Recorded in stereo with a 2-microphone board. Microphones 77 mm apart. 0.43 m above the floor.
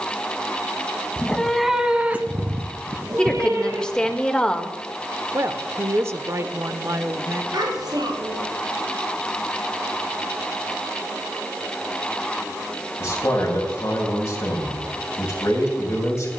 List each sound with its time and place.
1.2 s a cat meowing: 25° left (ahead or behind), 0.8 m; by 4.1 s 45° right (ahead or behind), 3 m
3.2 s a woman speaking: 10° left (ahead or behind), 1.5 m
5.3 s a woman speaking: 35° right (ahead or behind), 0.9 m
7.5 s a child speaking: 65° right (ahead or behind), 7 m
13.0 s a man speaking: 35° left (ahead or behind), 7 m